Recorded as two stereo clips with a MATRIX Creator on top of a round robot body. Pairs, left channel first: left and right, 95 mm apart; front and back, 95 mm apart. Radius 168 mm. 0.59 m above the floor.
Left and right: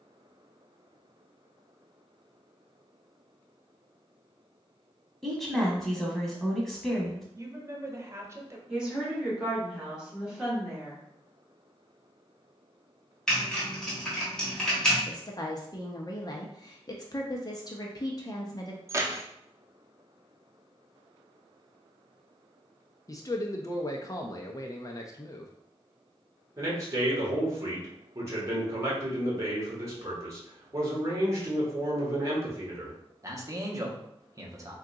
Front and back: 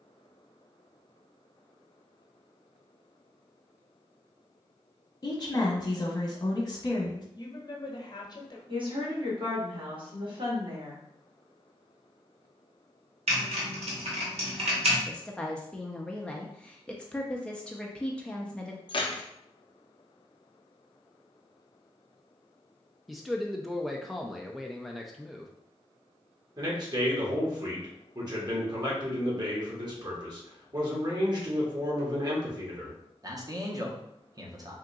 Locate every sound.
5.2 s a woman speaking: straight ahead, 1.4 m
7.3 s a woman speaking: 35° right, 1.2 m
8.7 s a woman speaking: 170° right, 2 m
13.3 s typing on a keyboard: 175° left, 1.1 m
15.1 s a woman speaking: 75° left, 0.8 m
18.9 s keys jangling: 30° right, 0.7 m
23.1 s a man speaking: 90° left, 0.6 m
26.6 s a man speaking: 145° right, 1.5 m
33.2 s a man speaking: 135° right, 1.1 m